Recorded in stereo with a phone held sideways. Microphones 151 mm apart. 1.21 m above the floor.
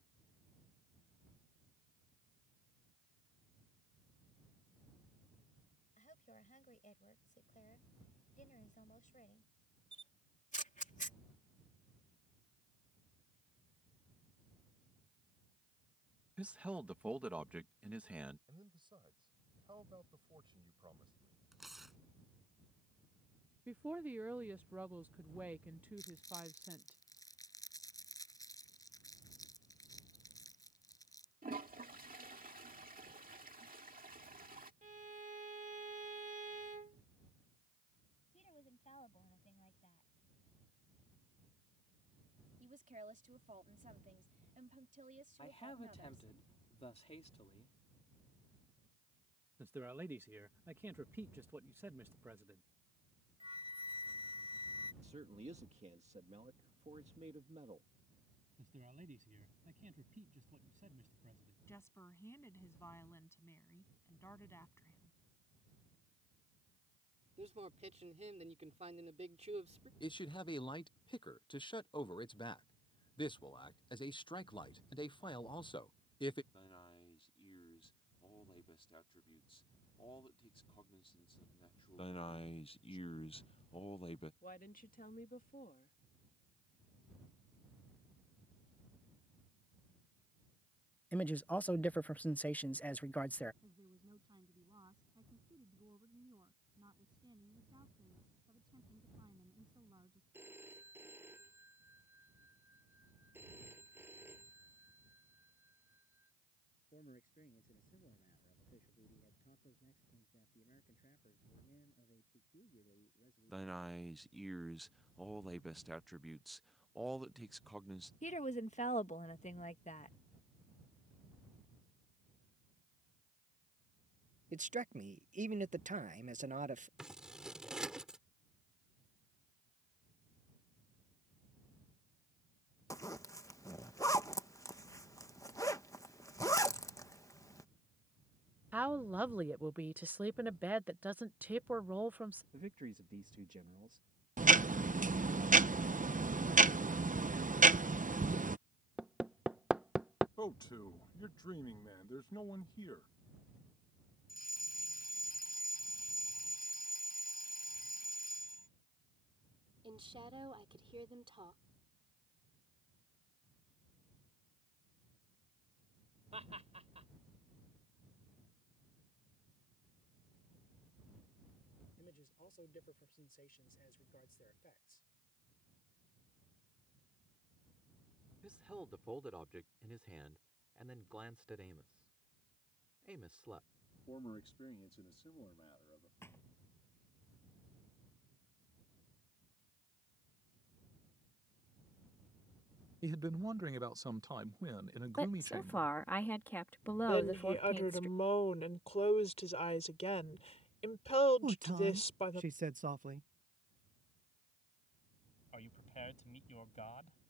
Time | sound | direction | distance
6.0 | a woman speaking | 65° left (ahead or behind) | ?
9.9 | a camera shutter | 60° left (ahead or behind) | ?
16.4 | a man speaking | 10° right (ahead or behind) | ?
18.5 | a man speaking | 35° right (ahead or behind) | ?
21.5 | tearing paper | centre (ahead or behind) | ?
23.7 | a woman speaking | 10° right (ahead or behind) | ?
26.0 | crumpling | 25° left (ahead or behind) | ?
31.4 | a toilet flushing | 80° right | ?
34.8 | a violin | 60° right (ahead or behind) | ?
38.3 | a woman speaking | 50° left (ahead or behind) | ?
42.6 | a woman speaking | 60° right (ahead or behind) | ?
45.4 | a man speaking | 45° left (ahead or behind) | ?
49.6 | a man speaking | 15° right (ahead or behind) | ?
53.4 | a flute | 40° right (ahead or behind) | ?
55.0 | a man speaking | 50° right (ahead or behind) | ?
58.6 | a man speaking | 60° right (ahead or behind) | ?
61.7 | a woman speaking | 15° left (ahead or behind) | ?
67.4 | a man speaking | 50° right (ahead or behind) | ?
70.0 | a man speaking | 35° left (ahead or behind) | ?
76.5 | a man speaking | 40° left (ahead or behind) | ?
82.0 | a man speaking | 40° left (ahead or behind) | ?
84.4 | a woman speaking | 75° left (ahead or behind) | ?
91.1 | a man speaking | 10° left (ahead or behind) | ?
93.6 | a woman speaking | 30° right (ahead or behind) | ?
100.3 | a phone ringing | 15° right (ahead or behind) | ?
106.9 | a man speaking | 70° left (ahead or behind) | ?
113.5 | a man speaking | centre (ahead or behind) | ?
118.2 | a woman speaking | 55° left (ahead or behind) | ?
124.5 | a man speaking | 60° right (ahead or behind) | ?
127.0 | scissors | 5° right (ahead or behind) | ?
132.9 | a zipper | 20° left (ahead or behind) | ?
138.7 | a woman speaking | 10° right (ahead or behind) | ?
142.5 | a man speaking | 65° right (ahead or behind) | ?
144.4 | ticking | 65° right (ahead or behind) | ?
149.0 | hammering | 5° right (ahead or behind) | ?
150.4 | a man speaking | 30° left (ahead or behind) | ?
154.3 | a fire alarm | 75° left (ahead or behind) | ?
159.8 | a woman speaking | 35° right (ahead or behind) | ?
166.3 | laughter | 50° right (ahead or behind) | ?
172.0 | a man speaking | 85° left | ?
178.4 | a man speaking | 10° right (ahead or behind) | ?
184.1 | a man speaking | 40° left (ahead or behind) | ?
186.2 | a thud | 15° left (ahead or behind) | ?
193.0 | a man speaking | 25° right (ahead or behind) | ?
195.2 | a woman speaking | 15° left (ahead or behind) | ?
197.1 | a woman speaking | 50° left (ahead or behind) | ?
201.4 | a man speaking | 65° right (ahead or behind) | ?
205.5 | a man speaking | 55° left (ahead or behind) | ?